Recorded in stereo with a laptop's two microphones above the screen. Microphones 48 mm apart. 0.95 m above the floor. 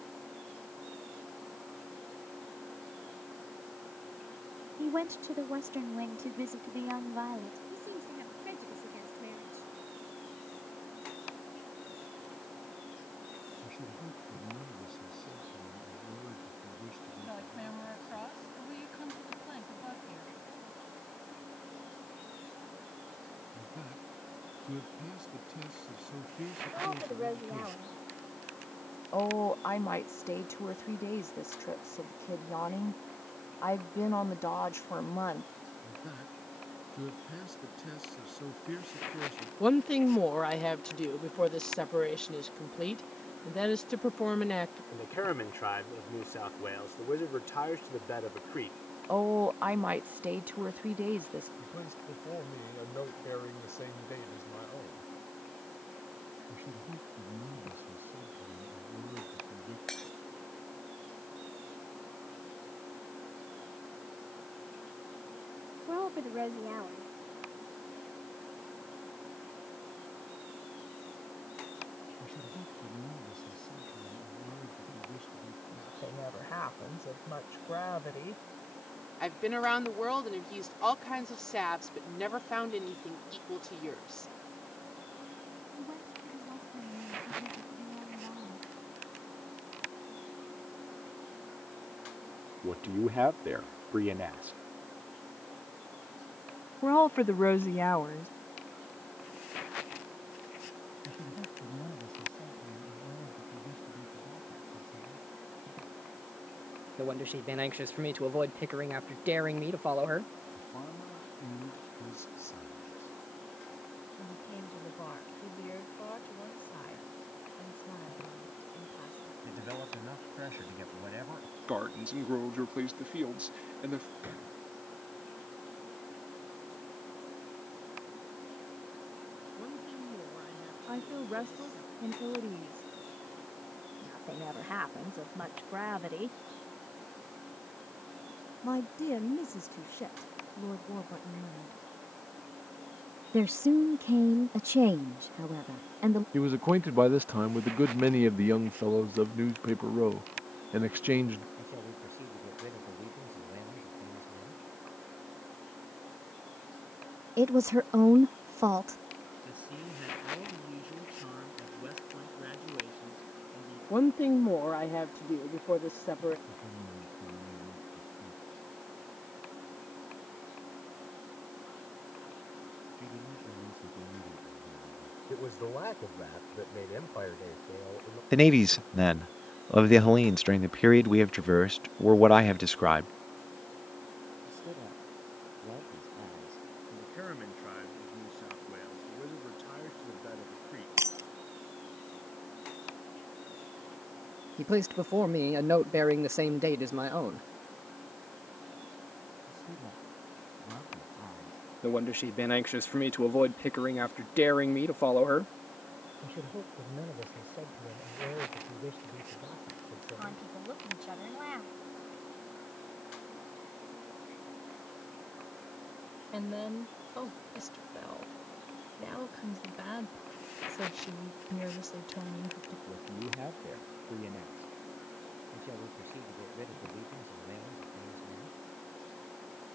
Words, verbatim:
He went to the western wing to visit the young Violet. He seems to have a prejudice against marriage. I should hope that none of this has said to him a word that they wish to be. Shall I clamber across, or will you come to the plank above here? In fact, to have passed the tests of so fierce a course of education. Oh, I might stay two or three days this trip, said the kid, yawning. I've been on the dodge for a month. In fact, to have passed the tests of so fierce a course of... One thing more I have to do before this separation is complete, and that is to perform an act. In the Karaman tribe of New South Wales, the wizard retires to the bed of a creek. Oh, I might stay two or three days this... He placed before me a note bearing the same date as my own. I should hope that none of us has said to him a word that they wish. We're all for the rosy hour. I should hope that none of us has said to him a word that they wish to be. Nothing ever happens of much gravity. I've been around the world and have used all kinds of salves, but never found anything equal to yours. He went to the western wing to visit the young Violet. What do you have there? Brienne asked. We're all for the rosy hours. I should hope that none of us has said to him a word that they wish to be forgotten, said Cedric. No wonder she'd been anxious for me to avoid Pickering after daring me to follow her. The farmer and his silence. When he came to the bar, he veered far to one side and smiled at me and passed up. It developed enough pressure to get whatever... Gardens and groves replaced the fields, and the... One thing more I have to I feel restless and ill at ease. Nothing ever happens of much gravity. My dear Missus Touchette, Lord Warburton murmured. There soon came a change, however, and the... He was acquainted by this time with a good many of the young fellows of Newspaper Row, and exchanged... And shall we proceed to get rid of the weepings and wailings of famous men? It was her own fault. The scene had all the usual charm of West Point graduations, and the... One thing more I have to do before this separate... If anyone still may wish to speak. He did not release it immediately, however. It was the lack of that that made Empire Day fail in the... The navies, then, of the Hellenes during the period we have traversed were what I have described. He stood up, rubbed his eyes. In the Karaman tribe of New South Wales, the wizard retires to the bed of a creek. He placed before me a note bearing the same date as my own. He stood up, rubbed his eyes. No wonder she'd been anxious for me to avoid Pickering after daring me to follow her. I should hope that none of us has said to him a word that we wish to be forgotten, said Cedric. Time people look at each other and laugh. And then, oh, Mister Bell, now comes the bad part, said she, nervously turning her to... What do you have there? Brienne asked. And shall we proceed to get rid of the weepings and wailings of famous men?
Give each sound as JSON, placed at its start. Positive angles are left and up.
{"t": 4.8, "sound": "a woman speaking", "side_deg": -65}
{"t": 7.7, "sound": "a woman speaking", "side_deg": -60}
{"t": 13.6, "sound": "a man speaking", "side_deg": 10}
{"t": 17.3, "sound": "a woman speaking", "side_deg": 10}
{"t": 23.5, "sound": "a man speaking", "side_deg": -15}
{"t": 26.7, "sound": "a woman speaking", "side_deg": -40}
{"t": 29.1, "sound": "a woman speaking", "side_deg": 70}
{"t": 35.8, "sound": "a man speaking", "side_deg": -5}
{"t": 39.6, "sound": "a woman speaking", "side_deg": 15}
{"t": 44.9, "sound": "a man speaking", "side_deg": 70}
{"t": 49.1, "sound": "a woman speaking", "side_deg": -35}
{"t": 51.6, "sound": "a man speaking", "side_deg": 70}
{"t": 56.5, "sound": "a man speaking", "side_deg": -50}
{"t": 59.9, "sound": "breaking glass", "side_deg": 10}
{"t": 65.9, "sound": "a woman speaking", "side_deg": -55}
{"t": 72.2, "sound": "a man speaking", "side_deg": 15}
{"t": 75.7, "sound": "a woman speaking", "side_deg": 75}
{"t": 79.2, "sound": "a woman speaking", "side_deg": 15}
{"t": 85.7, "sound": "a woman speaking", "side_deg": -40}
{"t": 92.6, "sound": "a man speaking", "side_deg": -35}
{"t": 96.8, "sound": "a woman speaking", "side_deg": 50}
{"t": 101.0, "sound": "a man speaking", "side_deg": 20}
{"t": 107.0, "sound": "a man speaking", "side_deg": -40}
{"t": 110.5, "sound": "a woman speaking", "side_deg": 75}
{"t": 114.2, "sound": "a woman speaking", "side_deg": 45}
{"t": 119.4, "sound": "a man speaking", "side_deg": -70}
{"t": 121.7, "sound": "a man speaking", "side_deg": -25}
{"t": 124.2, "sound": "a gunshot", "side_deg": -45}
{"t": 129.6, "sound": "a woman speaking", "side_deg": -5}
{"t": 130.9, "sound": "a woman speaking", "side_deg": -45}
{"t": 134.0, "sound": "a woman speaking", "side_deg": -35}
{"t": 138.6, "sound": "a woman speaking", "side_deg": 65}
{"t": 143.3, "sound": "a woman speaking", "side_deg": -65}
{"t": 146.3, "sound": "a man speaking", "side_deg": -40}
{"t": 151.6, "sound": "a man speaking", "side_deg": -75}
{"t": 157.4, "sound": "a woman speaking", "side_deg": -75}
{"t": 159.4, "sound": "a man speaking", "side_deg": -30}
{"t": 163.9, "sound": "a woman speaking", "side_deg": 60}
{"t": 166.5, "sound": "a man speaking", "side_deg": -45}
{"t": 173.0, "sound": "a man speaking", "side_deg": -35}
{"t": 175.3, "sound": "a man speaking", "side_deg": 65}
{"t": 178.3, "sound": "a man speaking", "side_deg": 10}
{"t": 184.4, "sound": "a man speaking", "side_deg": -70}
{"t": 186.9, "sound": "a man speaking", "side_deg": -5}
{"t": 191.0, "sound": "breaking glass", "side_deg": -80}
{"t": 194.6, "sound": "a man speaking", "side_deg": -70}
{"t": 199.5, "sound": "a man speaking", "side_deg": 0}
{"t": 201.8, "sound": "a man speaking", "side_deg": 50}
{"t": 206.2, "sound": "a man speaking", "side_deg": -40}
{"t": 210.2, "sound": "a woman speaking", "side_deg": -15}
{"t": 216.3, "sound": "a woman speaking", "side_deg": -5}
{"t": 222.9, "sound": "a man speaking", "side_deg": -35}
{"t": 225.5, "sound": "a man speaking", "side_deg": -50}